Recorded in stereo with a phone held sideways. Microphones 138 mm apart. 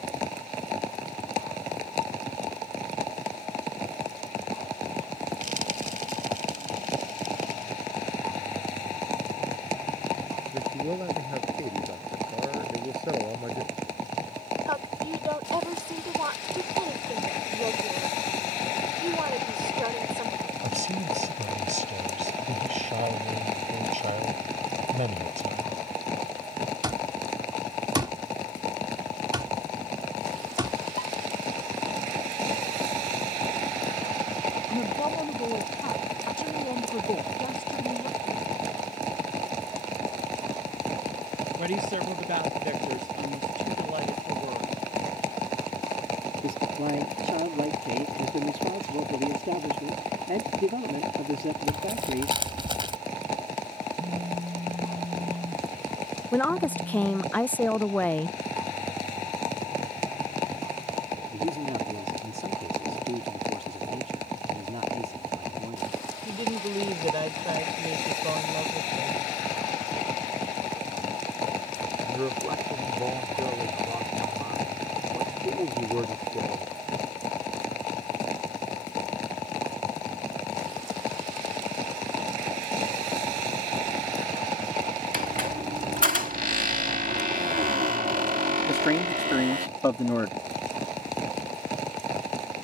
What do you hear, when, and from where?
5.4 s frying: 70° right (ahead or behind)
10.5 s a man speaking: 25° right (ahead or behind)
14.7 s a woman speaking: 30° right (ahead or behind)
20.6 s a man speaking: 55° right (ahead or behind)
26.8 s an alarm clock: 30° right (ahead or behind)
31.0 s dishes clattering: 70° left (ahead or behind)
34.7 s a woman speaking: 35° left (ahead or behind)
41.6 s a woman speaking: 65° right (ahead or behind)
46.4 s a man speaking: 75° right (ahead or behind)
51.7 s tearing paper: 35° right (ahead or behind)
54.0 s a phone buzzing: 40° right (ahead or behind)
56.3 s a woman speaking: 10° left (ahead or behind)
61.3 s a man speaking: 50° right (ahead or behind)
66.2 s a woman speaking: 35° right (ahead or behind)
72.0 s a man speaking: 25° right (ahead or behind)
85.1 s a squeak: 70° right (ahead or behind)
88.7 s a man speaking: 25° left (ahead or behind)